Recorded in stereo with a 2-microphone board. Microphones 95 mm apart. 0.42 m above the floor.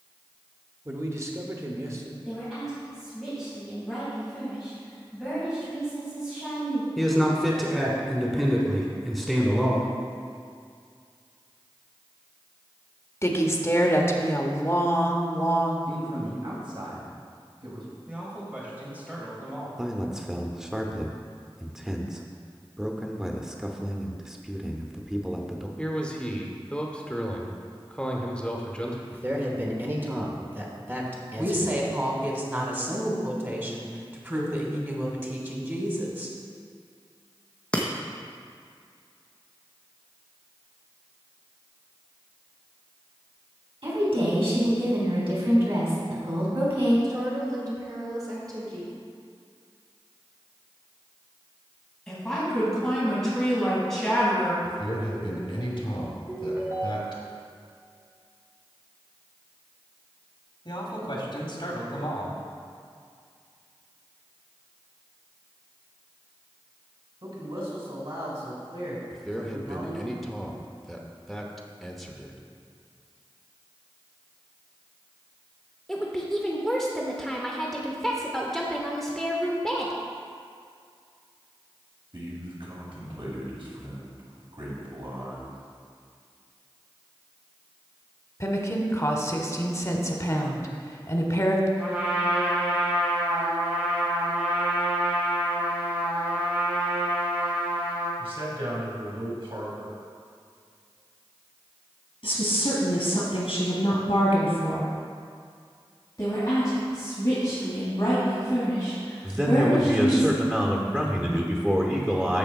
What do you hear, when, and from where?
0.8 s a man speaking: 30° right (ahead or behind), 1.0 m
2.2 s a woman speaking: centre (ahead or behind), 3 m
7.0 s a man speaking: 5° right (ahead or behind), 1.3 m
13.2 s a woman speaking: 25° left (ahead or behind), 1.0 m
15.9 s a man speaking: 60° right (ahead or behind), 2.5 m
18.1 s a man speaking: 15° right (ahead or behind), 2.5 m
19.8 s a man speaking: 5° right (ahead or behind), 0.8 m
25.8 s a man speaking: 10° left (ahead or behind), 1.0 m
29.1 s a man speaking: 20° right (ahead or behind), 1.2 m
31.4 s a woman speaking: 25° right (ahead or behind), 1.6 m
37.7 s breaking glass: 10° left (ahead or behind), 1.4 m
43.8 s a woman speaking: 70° right (ahead or behind), 3.5 m
47.0 s a woman speaking: 45° right (ahead or behind), 1.7 m
52.1 s a woman speaking: 5° left (ahead or behind), 3.5 m
54.6 s a man speaking: 60° left (ahead or behind), 2.5 m
56.3 s a ringtone: 30° right (ahead or behind), 1.7 m
60.6 s a man speaking: 55° left (ahead or behind), 1.9 m
67.2 s a man speaking: 65° right (ahead or behind), 3 m
69.1 s a man speaking: centre (ahead or behind), 0.9 m
75.9 s a woman speaking: 5° left (ahead or behind), 0.8 m
82.1 s a man speaking: 65° right (ahead or behind), 2.5 m
88.4 s a woman speaking: 30° left (ahead or behind), 1.0 m
91.8 s a trumpet: 15° right (ahead or behind), 3 m
98.2 s a man speaking: 65° right (ahead or behind), 3 m
102.2 s a woman speaking: 75° left (ahead or behind), 3 m
106.2 s a woman speaking: 40° left (ahead or behind), 2.5 m
109.2 s a man speaking: 15° right (ahead or behind), 0.9 m